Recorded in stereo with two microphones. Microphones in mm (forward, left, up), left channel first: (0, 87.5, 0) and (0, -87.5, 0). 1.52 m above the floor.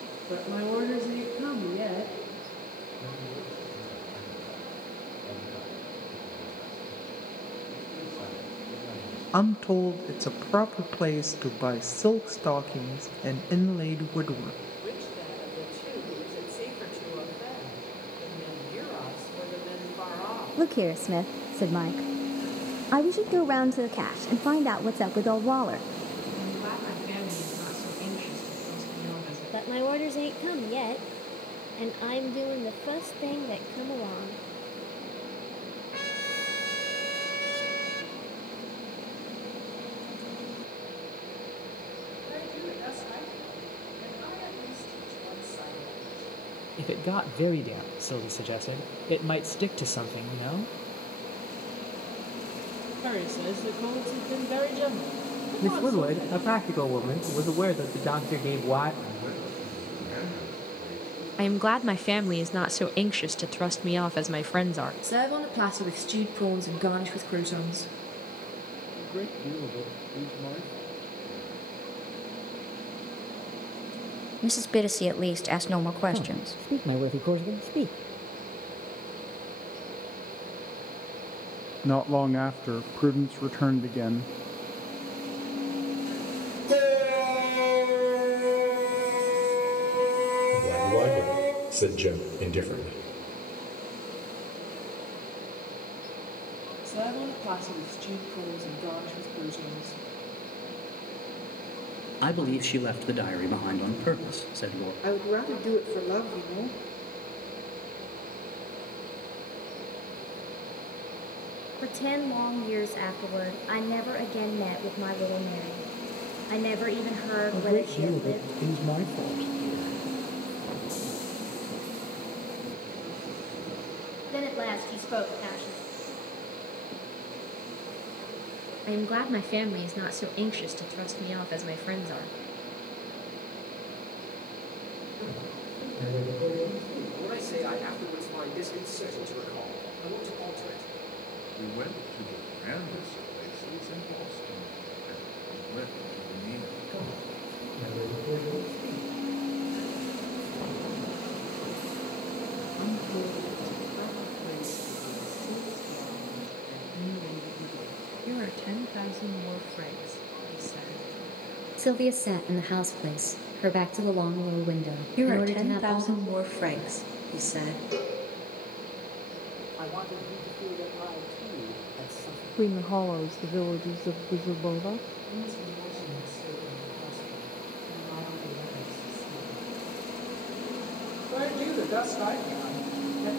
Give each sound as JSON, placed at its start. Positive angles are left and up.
{"t": 0.3, "sound": "a woman speaking", "side_deg": -85, "distance_m": 3.0}
{"t": 3.0, "sound": "a man speaking", "side_deg": 10, "distance_m": 7.5}
{"t": 9.3, "sound": "a woman speaking", "side_deg": 15, "distance_m": 1.3}
{"t": 14.8, "sound": "a woman speaking", "side_deg": 10, "distance_m": 8.0}
{"t": 20.6, "sound": "a woman speaking", "side_deg": -15, "distance_m": 0.6}
{"t": 26.3, "sound": "a woman speaking", "side_deg": -65, "distance_m": 10.0}
{"t": 29.5, "sound": "a woman speaking", "side_deg": 40, "distance_m": 0.9}
{"t": 35.9, "sound": "a trumpet", "side_deg": -65, "distance_m": 2.0}
{"t": 42.3, "sound": "a woman speaking", "side_deg": -85, "distance_m": 8.0}
{"t": 46.8, "sound": "a man speaking", "side_deg": 35, "distance_m": 0.9}
{"t": 53.0, "sound": "a woman speaking", "side_deg": -35, "distance_m": 2.0}
{"t": 55.6, "sound": "a man speaking", "side_deg": 15, "distance_m": 1.4}
{"t": 59.0, "sound": "a man speaking", "side_deg": -75, "distance_m": 6.0}
{"t": 61.4, "sound": "a woman speaking", "side_deg": 0, "distance_m": 0.6}
{"t": 65.0, "sound": "a woman speaking", "side_deg": -80, "distance_m": 1.9}
{"t": 68.9, "sound": "a man speaking", "side_deg": 10, "distance_m": 2.5}
{"t": 74.4, "sound": "a woman speaking", "side_deg": 0, "distance_m": 0.8}
{"t": 76.1, "sound": "a man speaking", "side_deg": -35, "distance_m": 0.6}
{"t": 81.8, "sound": "a man speaking", "side_deg": 0, "distance_m": 0.5}
{"t": 86.7, "sound": "a shout", "side_deg": -70, "distance_m": 5.5}
{"t": 90.5, "sound": "a man speaking", "side_deg": -50, "distance_m": 4.0}
{"t": 96.8, "sound": "a woman speaking", "side_deg": -35, "distance_m": 3.0}
{"t": 102.2, "sound": "a man speaking", "side_deg": 65, "distance_m": 2.0}
{"t": 105.0, "sound": "a woman speaking", "side_deg": 70, "distance_m": 3.5}
{"t": 111.8, "sound": "a woman speaking", "side_deg": 85, "distance_m": 2.0}
{"t": 117.5, "sound": "a man speaking", "side_deg": 45, "distance_m": 2.0}
{"t": 124.3, "sound": "a woman speaking", "side_deg": 10, "distance_m": 4.5}
{"t": 128.9, "sound": "a woman speaking", "side_deg": -75, "distance_m": 1.7}
{"t": 135.2, "sound": "a man speaking", "side_deg": -65, "distance_m": 7.0}
{"t": 137.2, "sound": "a man speaking", "side_deg": -70, "distance_m": 6.0}
{"t": 141.6, "sound": "a man speaking", "side_deg": 85, "distance_m": 3.5}
{"t": 146.9, "sound": "a man speaking", "side_deg": -55, "distance_m": 6.5}
{"t": 152.8, "sound": "a woman speaking", "side_deg": 75, "distance_m": 2.5}
{"t": 158.3, "sound": "a woman speaking", "side_deg": -70, "distance_m": 2.0}
{"t": 161.8, "sound": "a woman speaking", "side_deg": -60, "distance_m": 1.6}
{"t": 165.2, "sound": "a woman speaking", "side_deg": -65, "distance_m": 3.0}
{"t": 167.9, "sound": "a cowbell", "side_deg": -20, "distance_m": 4.5}
{"t": 169.8, "sound": "a man speaking", "side_deg": -20, "distance_m": 3.5}
{"t": 172.6, "sound": "a woman speaking", "side_deg": 20, "distance_m": 0.5}
{"t": 175.3, "sound": "a woman speaking", "side_deg": -80, "distance_m": 8.5}
{"t": 181.3, "sound": "a woman speaking", "side_deg": -25, "distance_m": 6.5}